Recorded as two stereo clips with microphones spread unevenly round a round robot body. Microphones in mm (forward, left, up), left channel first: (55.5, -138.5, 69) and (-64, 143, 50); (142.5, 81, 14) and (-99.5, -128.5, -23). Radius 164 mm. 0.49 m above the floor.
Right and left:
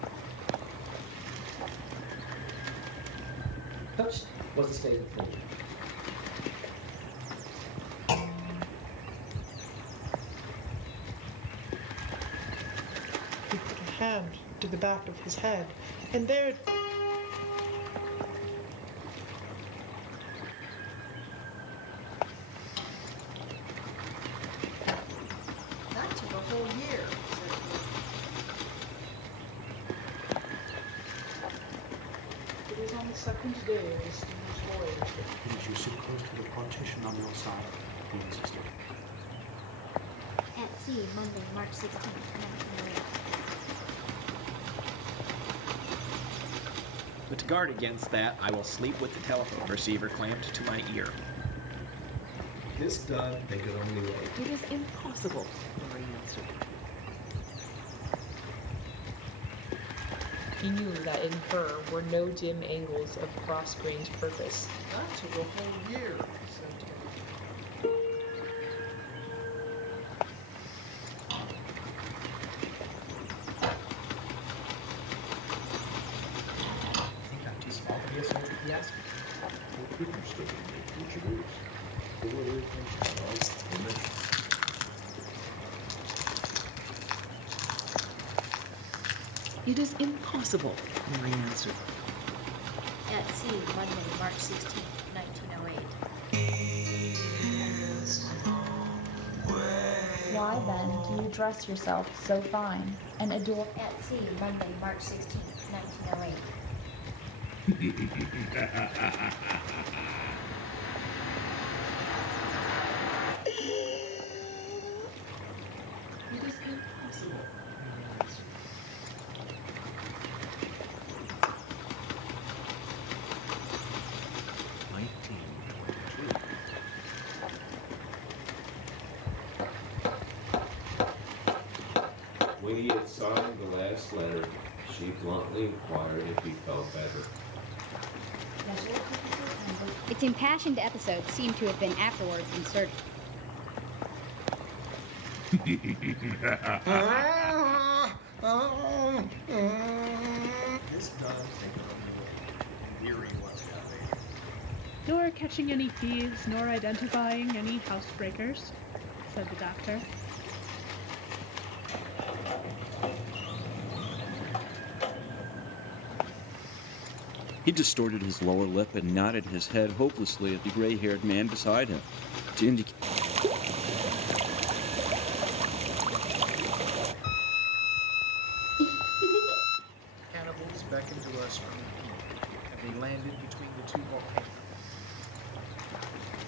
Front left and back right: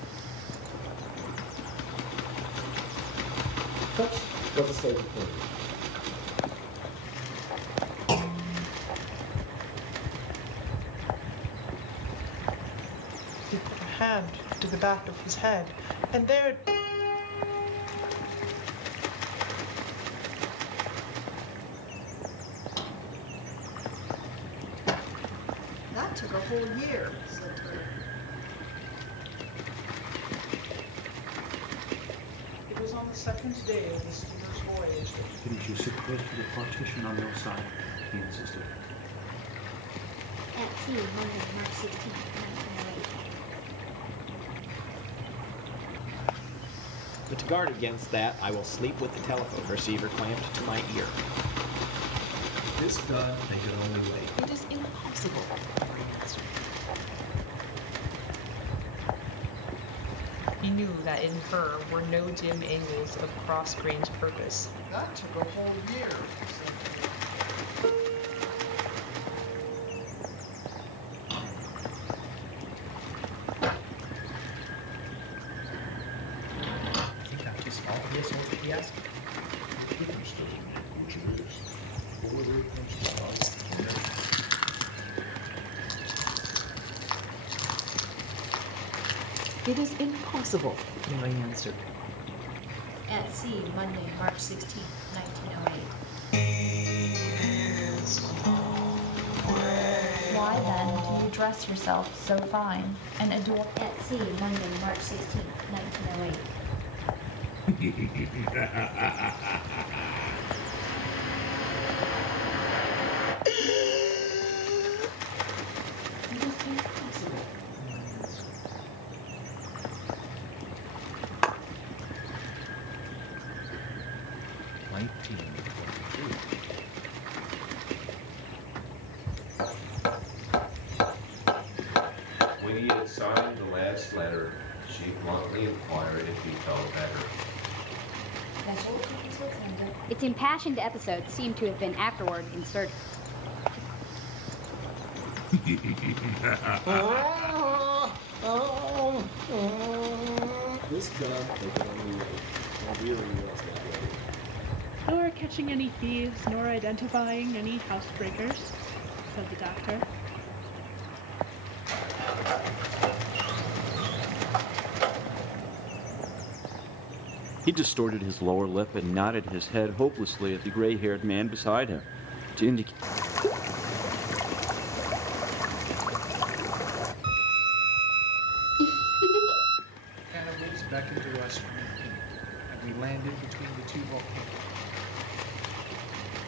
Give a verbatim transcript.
Touch was a stage of play. He put a hand to the back of his head, and there it... That took a whole year, said Bert. It was on the second day of the steamer's voyage. Didn't you sit close to the partition on your side? He insisted. At sea, Monday, March sixteenth, nineteen oh eight. But to guard against that, I will sleep with the telephone receiver clamped to my ear. This done, they could only wait. It is impossible, Mary answered. He knew that in her were no dim angles of cross-grained purpose. That took a whole year, said Tony. Think I'm too small to be a soldier, he asked. What difference does it make which it is, or whether it comes to south or north? It is impossible, Mary answered. At sea, Monday, March sixteenth, nineteen oh eight. It's a long way. Why then do you dress yourself so fine and adore... At sea, Monday, March sixteenth, nineteen oh eight. It is impossible, Mary answered. nineteen twenty-two. When he had signed the last letter, she bluntly inquired if he felt better. La joie que plutôt tender. Its impassioned episodes seem to have been afterward inserted. This done, they could only wait, and weary was that waiting. Nor catching any thieves, nor identifying any housebreakers, said the doctor. He distorted his lower lip and nodded his head hopelessly at the gray-haired man beside him to indicate... Cannibals beckoned to us from the peak, and we landed between the two volcanoes.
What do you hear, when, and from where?
4.0 s a man speaking: 125° left, 9.5 m
8.1 s a clunk: 40° right, 4.5 m
13.5 s a woman speaking: 50° left, 2.0 m
16.7 s a piano: 25° right, 1.0 m
22.8 s a drawer: 40° right, 5 m
25.9 s a woman speaking: 10° right, 5.5 m
32.7 s a woman speaking: 35° left, 7.5 m
35.4 s a man speaking: 130° left, 4.5 m
40.5 s a woman speaking: 95° right, 2 m
47.3 s a man speaking: 105° left, 1.4 m
52.8 s a man speaking: 10° right, 8 m
54.4 s a woman speaking: 20° left, 2 m
60.6 s a woman speaking: 10° left, 2.5 m
64.9 s a woman speaking: 55° left, 4.5 m
67.8 s a piano: 135° right, 1.5 m
71.3 s a drawer: 130° left, 9.5 m
77.2 s a man speaking: 10° right, 8 m
79.8 s a man speaking: 30° left, 8 m
83.0 s tearing paper: 35° right, 2 m
89.7 s a woman speaking: 145° left, 1.8 m
93.1 s a woman speaking: 165° left, 2.5 m
96.3 s a guitar: 70° left, 1.5 m
100.3 s a woman speaking: 10° left, 3 m
103.8 s a woman speaking: 70° right, 3.5 m
107.7 s laughter: 20° right, 1.6 m
110.0 s a bird: 15° right, 3 m
113.5 s breathing: straight ahead, 0.5 m
116.3 s a woman speaking: 100° left, 7 m
121.4 s a clap: 50° right, 3 m
124.9 s a man speaking: 20° right, 1.5 m
129.6 s hammering: 5° left, 5 m
132.6 s a man speaking: 40° left, 8 m
138.7 s a woman speaking: 70° left, 9 m
140.1 s a woman speaking: 140° left, 0.9 m
145.5 s laughter: 35° left, 0.9 m
146.9 s crying: 155° left, 0.7 m
150.9 s a man speaking: 70° right, 4.5 m
155.1 s a woman speaking: 110° right, 0.8 m
161.9 s a sliding door: 140° right, 0.7 m
167.7 s a man speaking: 80° right, 0.7 m
173.0 s a bird: 125° left, 0.6 m
177.2 s a violin: 65° right, 1.1 m
178.8 s a giggle: 5° left, 7 m
180.3 s a man speaking: 160° left, 2.5 m